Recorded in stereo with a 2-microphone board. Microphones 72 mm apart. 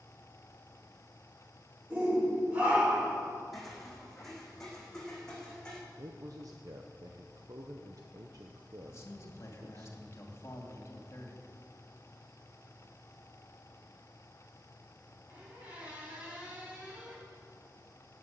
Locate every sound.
1.9 s a shout: 20° right (ahead or behind), 5.5 m
3.5 s footsteps: centre (ahead or behind), 3.5 m; by 5.8 s 10° left (ahead or behind), 5 m
6.0 s a man speaking: 55° right (ahead or behind), 0.8 m
8.9 s a man speaking: 40° left (ahead or behind), 2.5 m
15.3 s a squeak: 20° right (ahead or behind), 5 m